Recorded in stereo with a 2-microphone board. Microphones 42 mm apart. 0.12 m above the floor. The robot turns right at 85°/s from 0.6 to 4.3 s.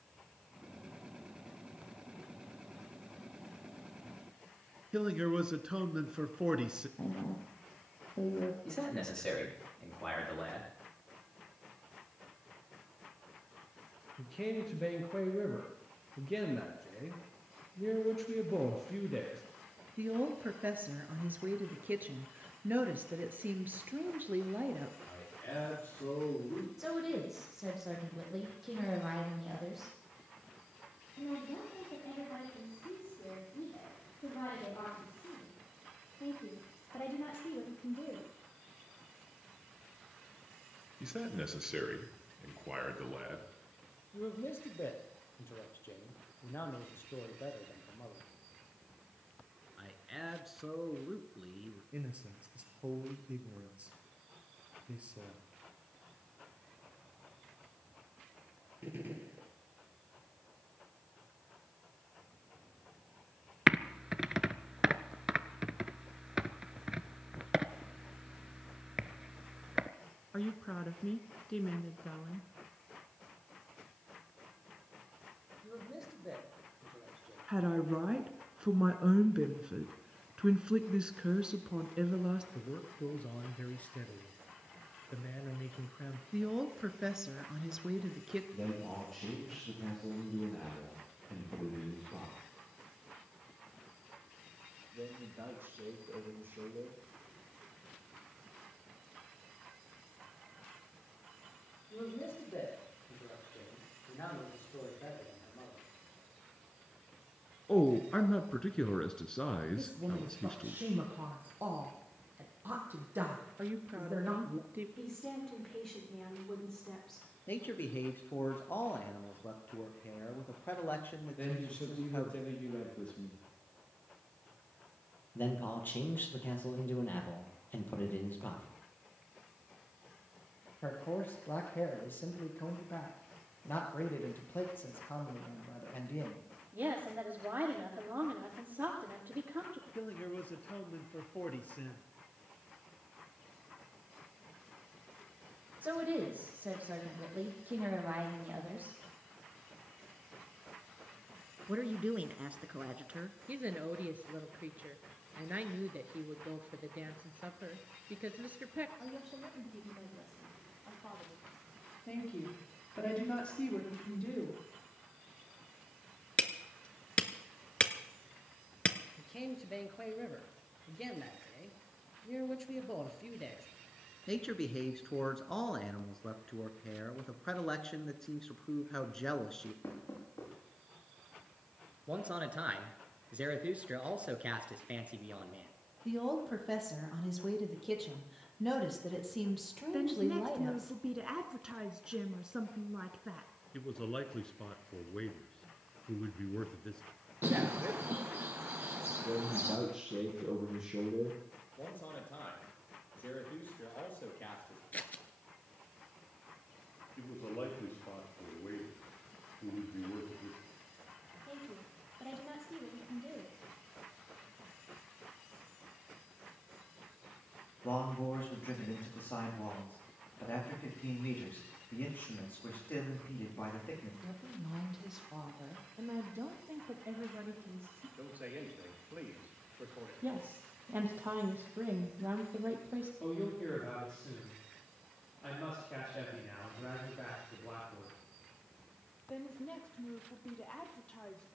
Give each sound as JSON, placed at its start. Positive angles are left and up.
{"t": 4.9, "sound": "a man speaking", "side_deg": -20, "distance_m": 1.3}
{"t": 7.0, "sound": "a woman speaking", "side_deg": 45, "distance_m": 2.0}
{"t": 8.7, "sound": "a man speaking", "side_deg": 15, "distance_m": 7.0}
{"t": 14.2, "sound": "a man speaking", "side_deg": 5, "distance_m": 2.0}
{"t": 20.0, "sound": "a woman speaking", "side_deg": -50, "distance_m": 2.0}
{"t": 25.1, "sound": "a man speaking", "side_deg": 60, "distance_m": 10.0}
{"t": 26.8, "sound": "a woman speaking", "side_deg": -10, "distance_m": 4.5}
{"t": 31.2, "sound": "a woman speaking", "side_deg": 65, "distance_m": 9.5}
{"t": 36.2, "sound": "a woman speaking", "side_deg": 60, "distance_m": 6.0}
{"t": 41.0, "sound": "a man speaking", "side_deg": -15, "distance_m": 2.5}
{"t": 44.1, "sound": "a man speaking", "side_deg": 65, "distance_m": 3.0}
{"t": 49.8, "sound": "a man speaking", "side_deg": -5, "distance_m": 1.3}
{"t": 51.9, "sound": "a man speaking", "side_deg": -35, "distance_m": 2.5}
{"t": 58.8, "sound": "a gunshot", "side_deg": -55, "distance_m": 3.0}
{"t": 63.7, "sound": "typing on a keyboard", "side_deg": -15, "distance_m": 0.6}
{"t": 70.3, "sound": "a woman speaking", "side_deg": 20, "distance_m": 1.1}
{"t": 75.6, "sound": "a man speaking", "side_deg": -10, "distance_m": 4.0}
{"t": 77.5, "sound": "a woman speaking", "side_deg": -20, "distance_m": 1.3}
{"t": 82.5, "sound": "a man speaking", "side_deg": 40, "distance_m": 1.9}
{"t": 86.3, "sound": "a woman speaking", "side_deg": -15, "distance_m": 1.4}
{"t": 88.5, "sound": "a man speaking", "side_deg": 5, "distance_m": 6.5}
{"t": 94.9, "sound": "a man speaking", "side_deg": -65, "distance_m": 5.0}
{"t": 101.9, "sound": "a man speaking", "side_deg": 65, "distance_m": 9.0}
{"t": 107.7, "sound": "a man speaking", "side_deg": 15, "distance_m": 1.1}
{"t": 109.8, "sound": "a woman speaking", "side_deg": -55, "distance_m": 4.0}
{"t": 113.6, "sound": "a woman speaking", "side_deg": -50, "distance_m": 2.0}
{"t": 115.0, "sound": "a woman speaking", "side_deg": 15, "distance_m": 10.0}
{"t": 117.5, "sound": "a man speaking", "side_deg": 60, "distance_m": 2.5}
{"t": 121.4, "sound": "a man speaking", "side_deg": 30, "distance_m": 3.5}
{"t": 125.3, "sound": "a man speaking", "side_deg": 50, "distance_m": 3.5}
{"t": 130.8, "sound": "a man speaking", "side_deg": 55, "distance_m": 3.5}
{"t": 136.7, "sound": "a woman speaking", "side_deg": -50, "distance_m": 8.5}
{"t": 139.9, "sound": "a man speaking", "side_deg": 40, "distance_m": 2.0}
{"t": 145.8, "sound": "a woman speaking", "side_deg": -45, "distance_m": 5.5}
{"t": 151.7, "sound": "a woman speaking", "side_deg": -35, "distance_m": 1.2}
{"t": 153.5, "sound": "a woman speaking", "side_deg": -40, "distance_m": 1.5}
{"t": 159.0, "sound": "a woman speaking", "side_deg": 0, "distance_m": 7.5}
{"t": 162.1, "sound": "a woman speaking", "side_deg": 25, "distance_m": 6.5}
{"t": 166.4, "sound": "hammering", "side_deg": 25, "distance_m": 1.1}
{"t": 169.2, "sound": "a man speaking", "side_deg": 10, "distance_m": 2.5}
{"t": 174.3, "sound": "a man speaking", "side_deg": 15, "distance_m": 1.4}
{"t": 179.8, "sound": "knocking", "side_deg": 80, "distance_m": 9.0}
{"t": 182.1, "sound": "a man speaking", "side_deg": -35, "distance_m": 1.7}
{"t": 186.1, "sound": "a woman speaking", "side_deg": 0, "distance_m": 4.0}
{"t": 189.9, "sound": "a woman speaking", "side_deg": -20, "distance_m": 1.0}
{"t": 193.7, "sound": "a man speaking", "side_deg": 20, "distance_m": 1.4}
{"t": 197.4, "sound": "a bird", "side_deg": -55, "distance_m": 2.0}
{"t": 199.2, "sound": "a man speaking", "side_deg": -20, "distance_m": 3.5}
{"t": 201.8, "sound": "a man speaking", "side_deg": 50, "distance_m": 4.0}
{"t": 204.9, "sound": "scissors", "side_deg": 40, "distance_m": 1.1}
{"t": 207.2, "sound": "a man speaking", "side_deg": 60, "distance_m": 6.0}
{"t": 211.5, "sound": "a woman speaking", "side_deg": 0, "distance_m": 4.0}
{"t": 217.8, "sound": "a man speaking", "side_deg": 55, "distance_m": 7.5}
{"t": 224.2, "sound": "a woman speaking", "side_deg": -10, "distance_m": 3.5}
{"t": 226.0, "sound": "a woman speaking", "side_deg": -75, "distance_m": 5.0}
{"t": 228.2, "sound": "a man speaking", "side_deg": -40, "distance_m": 5.5}
{"t": 230.2, "sound": "a woman speaking", "side_deg": -55, "distance_m": 4.5}
{"t": 233.2, "sound": "a man speaking", "side_deg": 20, "distance_m": 7.0}
{"t": 239.3, "sound": "a woman speaking", "side_deg": 30, "distance_m": 3.0}